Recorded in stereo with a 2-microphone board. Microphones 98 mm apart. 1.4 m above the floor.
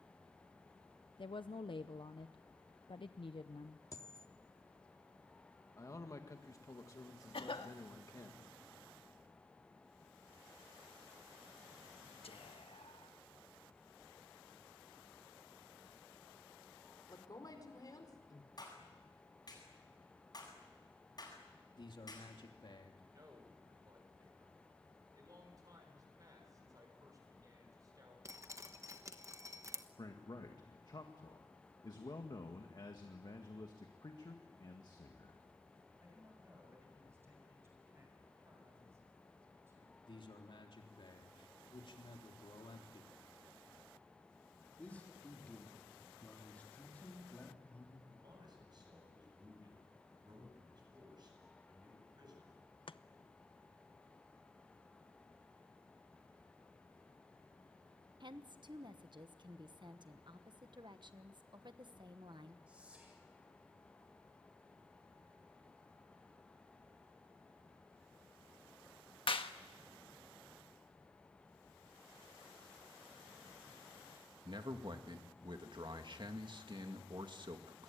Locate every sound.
1.2 s a woman speaking: 55° left (ahead or behind), 0.6 m
3.9 s a dropped coin: 35° left (ahead or behind), 1.0 m
5.8 s a man speaking: 35° left (ahead or behind), 2.0 m
7.3 s a cough: 65° left (ahead or behind), 2.5 m
12.2 s whispering: 75° left (ahead or behind), 1.3 m
17.1 s a woman speaking: 40° left (ahead or behind), 4.5 m
18.6 s a clap: 45° left (ahead or behind), 7.5 m
21.8 s a man speaking: 55° left (ahead or behind), 3 m
23.1 s a man speaking: 35° right (ahead or behind), 6.5 m
28.2 s dripping: 30° right (ahead or behind), 1.2 m
30.0 s a man speaking: 45° left (ahead or behind), 1.9 m
36.0 s a man speaking: 25° right (ahead or behind), 8 m
40.1 s a man speaking: 55° left (ahead or behind), 3.5 m
44.8 s a man speaking: 15° left (ahead or behind), 3.5 m
48.1 s a man speaking: 45° right (ahead or behind), 9.5 m
52.9 s chopping: 60° left (ahead or behind), 0.5 m
58.2 s a woman speaking: 50° right (ahead or behind), 1.1 m
62.7 s whispering: 15° right (ahead or behind), 7.5 m
69.3 s a clap: 65° left (ahead or behind), 1.2 m
74.5 s a man speaking: 55° right (ahead or behind), 2.0 m